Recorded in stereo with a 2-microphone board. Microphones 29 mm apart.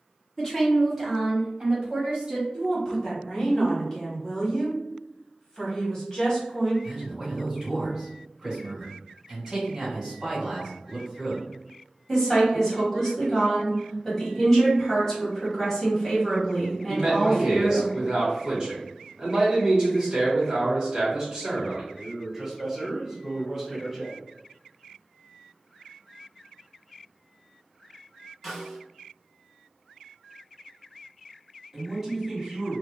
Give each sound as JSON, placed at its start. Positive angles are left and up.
{"t": 0.4, "sound": "a woman speaking", "side_deg": 15, "distance_m": 1.5}
{"t": 2.5, "sound": "a woman speaking", "side_deg": 25, "distance_m": 1.3}
{"t": 6.8, "sound": "a man speaking", "side_deg": -20, "distance_m": 1.6}
{"t": 12.1, "sound": "a woman speaking", "side_deg": 20, "distance_m": 1.4}
{"t": 16.9, "sound": "a man speaking", "side_deg": -25, "distance_m": 1.2}
{"t": 21.9, "sound": "a man speaking", "side_deg": -15, "distance_m": 1.1}
{"t": 28.4, "sound": "a snare drum", "side_deg": -10, "distance_m": 1.7}
{"t": 31.7, "sound": "a man speaking", "side_deg": -10, "distance_m": 1.4}